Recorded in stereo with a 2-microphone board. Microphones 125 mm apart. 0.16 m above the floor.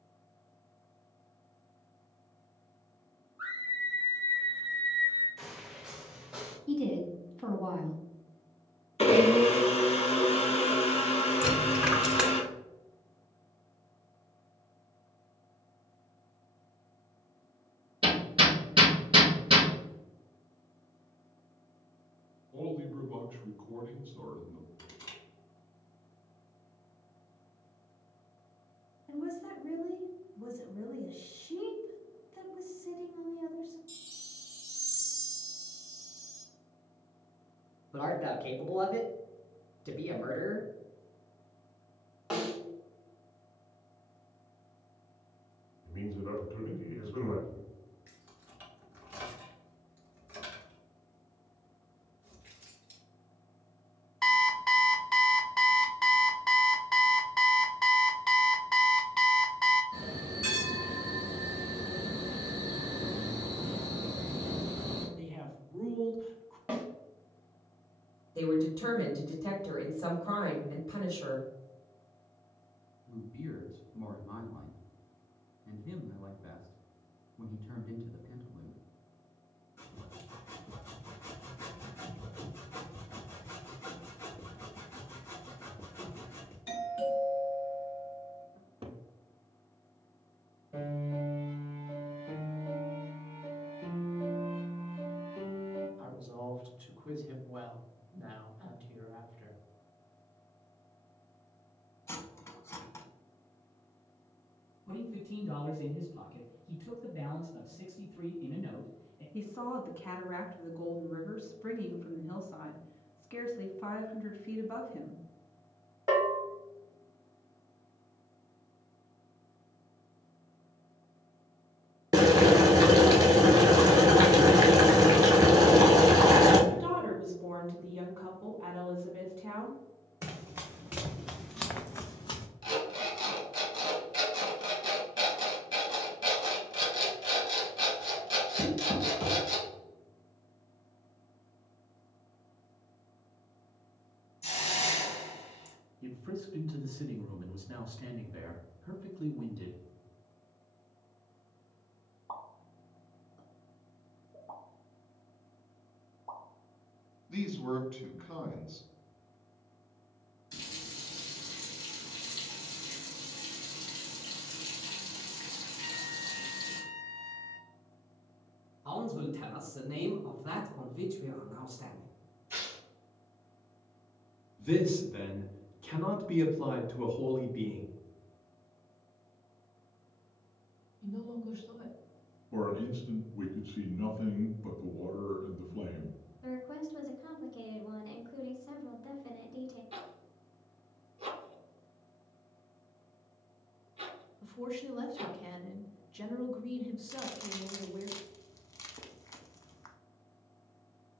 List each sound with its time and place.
3.4 s a scream: 15° right (ahead or behind), 1.5 m; by 5.3 s 10° left (ahead or behind), 2.5 m
5.4 s footsteps: centre (ahead or behind), 0.5 m; by 6.6 s 5° right (ahead or behind), 1.2 m
6.7 s a woman speaking: 10° left (ahead or behind), 1.1 m
9.0 s a blender: 60° left (ahead or behind), 1.0 m
11.4 s a dropped coin: 5° right (ahead or behind), 0.8 m
18.0 s hammering: 50° right (ahead or behind), 1.0 m
22.5 s a man speaking: 15° right (ahead or behind), 1.4 m
24.8 s crushing: 35° left (ahead or behind), 1.8 m
29.1 s a woman speaking: 20° left (ahead or behind), 1.1 m
33.9 s a chime: 20° right (ahead or behind), 1.4 m
37.9 s a man speaking: 20° left (ahead or behind), 1.2 m
42.3 s a snare drum: 5° right (ahead or behind), 1.4 m
45.9 s a man speaking: 35° left (ahead or behind), 2.0 m
48.1 s keys jangling: 15° right (ahead or behind), 1.5 m
54.2 s an alarm clock: 5° left (ahead or behind), 0.6 m
59.9 s a bell: 25° right (ahead or behind), 1.5 m
65.2 s a man speaking: centre (ahead or behind), 1.0 m
66.7 s a snare drum: 10° right (ahead or behind), 1.1 m
68.3 s a woman speaking: 30° left (ahead or behind), 1.9 m
73.1 s a man speaking: 15° left (ahead or behind), 1.6 m
79.8 s sawing: 20° left (ahead or behind), 1.2 m
86.7 s a doorbell: 20° right (ahead or behind), 1.9 m
88.6 s a cupboard door: 50° right (ahead or behind), 0.6 m
90.7 s a piano: 25° right (ahead or behind), 1.6 m
96.0 s a woman speaking: 10° right (ahead or behind), 2.0 m
102.1 s cutlery clinking: 20° left (ahead or behind), 0.6 m
104.9 s a man speaking: 25° left (ahead or behind), 1.9 m
109.3 s a woman speaking: 20° left (ahead or behind), 1.0 m
116.1 s a bell: 30° right (ahead or behind), 1.2 m
122.1 s boiling: 30° right (ahead or behind), 1.0 m
126.7 s a woman speaking: 20° right (ahead or behind), 1.3 m
130.2 s running footsteps: 25° right (ahead or behind), 1.3 m; by 132.5 s 50° left (ahead or behind), 0.6 m
132.6 s an alarm clock: 40° right (ahead or behind), 1.4 m
138.6 s knocking: 35° right (ahead or behind), 1.2 m
144.4 s a hiss: 65° left (ahead or behind), 1.5 m
146.0 s a man speaking: 20° right (ahead or behind), 1.8 m
152.3 s a pop: 30° left (ahead or behind), 1.0 m
157.3 s a man speaking: 5° left (ahead or behind), 1.1 m
160.5 s a running tap: 35° left (ahead or behind), 1.6 m
165.8 s a trumpet: 70° left (ahead or behind), 0.6 m
168.8 s a man speaking: 25° right (ahead or behind), 1.3 m
172.5 s tearing paper: 20° right (ahead or behind), 1.6 m
174.6 s a man speaking: 15° left (ahead or behind), 1.3 m
181.0 s a woman speaking: 30° left (ahead or behind), 1.8 m
182.5 s a man speaking: 20° left (ahead or behind), 1.4 m
186.4 s a woman speaking: 35° left (ahead or behind), 1.5 m
189.9 s a zipper: 55° right (ahead or behind), 0.7 m
194.4 s a woman speaking: centre (ahead or behind), 1.2 m
197.1 s a crack: 30° left (ahead or behind), 0.5 m